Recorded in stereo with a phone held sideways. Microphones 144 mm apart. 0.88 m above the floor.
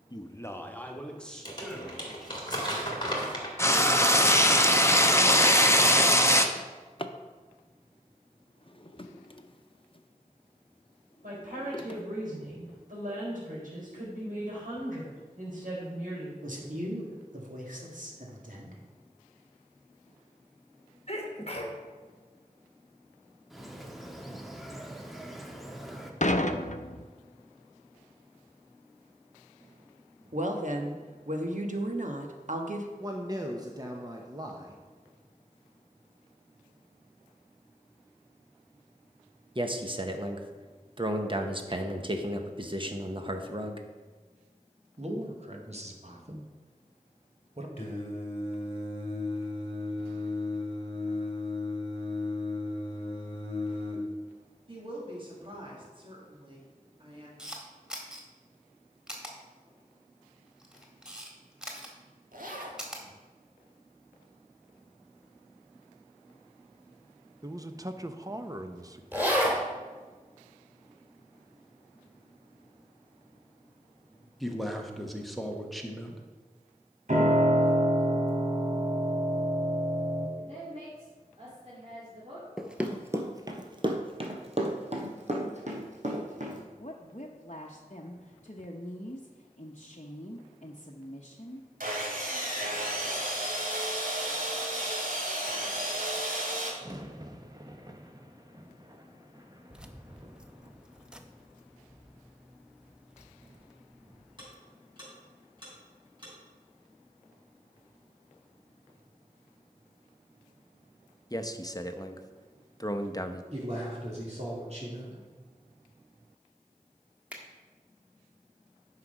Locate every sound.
0.1 s a man speaking: 30° left (ahead or behind), 0.6 m; by 2.4 s centre (ahead or behind), 2.5 m
1.4 s crumpling: 30° left (ahead or behind), 2 m
3.6 s frying: 20° left (ahead or behind), 0.7 m
6.5 s a drawer: 40° left (ahead or behind), 0.5 m
11.2 s a woman speaking: 70° right (ahead or behind), 4.5 m
16.4 s a man speaking: 65° right (ahead or behind), 2 m
21.1 s a sneeze: 45° left (ahead or behind), 1.5 m
23.5 s a bird: centre (ahead or behind), 1.0 m
26.2 s dishes clattering: 55° left (ahead or behind), 0.6 m
30.3 s a woman speaking: 60° right (ahead or behind), 1.1 m
33.0 s a man speaking: 25° right (ahead or behind), 0.8 m
39.5 s a man speaking: 35° right (ahead or behind), 0.9 m
45.0 s a man speaking: 50° right (ahead or behind), 1.3 m
47.8 s singing: 45° left (ahead or behind), 2 m
54.7 s a woman speaking: 35° right (ahead or behind), 2 m
57.4 s a camera shutter: 5° right (ahead or behind), 1.6 m
62.3 s a zipper: 75° right (ahead or behind), 1.3 m
67.4 s a man speaking: 25° right (ahead or behind), 0.6 m
69.1 s a zipper: 15° right (ahead or behind), 2 m
74.4 s a man speaking: centre (ahead or behind), 1.2 m
77.1 s a piano: 60° right (ahead or behind), 2 m
80.4 s a woman speaking: 45° right (ahead or behind), 1.9 m
82.6 s running footsteps: centre (ahead or behind), 0.9 m; by 86.6 s 55° right (ahead or behind), 2.5 m
86.8 s a woman speaking: 50° left (ahead or behind), 0.8 m
91.8 s sawing: 75° right (ahead or behind), 1.8 m
96.8 s a crack: 30° right (ahead or behind), 0.8 m
99.7 s keys jangling: 5° right (ahead or behind), 0.6 m
104.4 s ticking: 30° right (ahead or behind), 4 m
111.3 s a man speaking: 25° left (ahead or behind), 0.7 m
113.5 s a man speaking: 45° right (ahead or behind), 2 m
117.3 s a finger snap: 10° right (ahead or behind), 1.5 m